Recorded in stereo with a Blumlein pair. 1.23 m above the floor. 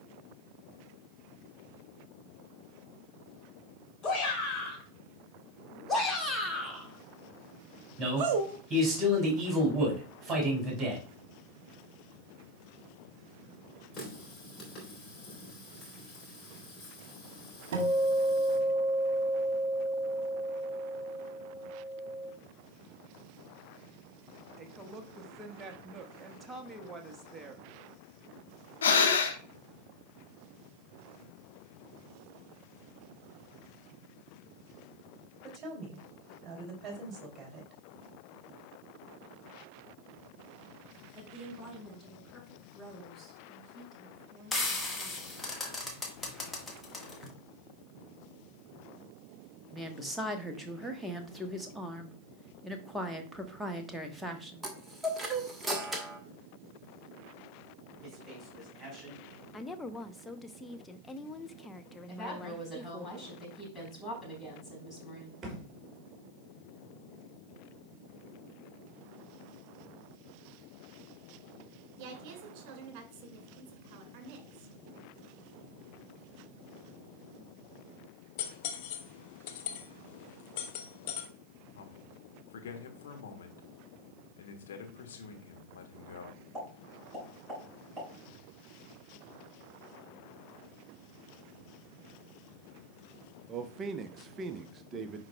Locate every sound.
4.0 s a shout: 30° left, 3.5 m; by 8.6 s 55° right, 1.2 m
8.0 s a man speaking: 15° right, 5 m
13.9 s a running tap: 25° left, 3.5 m
17.7 s a guitar: 55° right, 1.3 m
24.6 s a woman speaking: 15° right, 1.1 m
28.8 s breathing: 65° left, 1.3 m
35.4 s a woman speaking: 20° right, 3 m
41.1 s a woman speaking: 5° left, 5 m
44.5 s frying: 15° left, 1.4 m
49.7 s a woman speaking: 5° right, 1.2 m
54.6 s a chime: 10° right, 1.2 m
58.0 s a man speaking: straight ahead, 4.5 m
59.5 s a woman speaking: 10° left, 0.7 m
62.1 s a woman speaking: 15° left, 4 m
65.4 s a thud: 15° right, 3.5 m
72.0 s a woman speaking: 40° right, 2 m
78.4 s cutlery clinking: 45° left, 1.0 m
81.7 s a man speaking: 60° left, 1.3 m
86.5 s a pop: straight ahead, 5.5 m
93.5 s a man speaking: 25° right, 0.7 m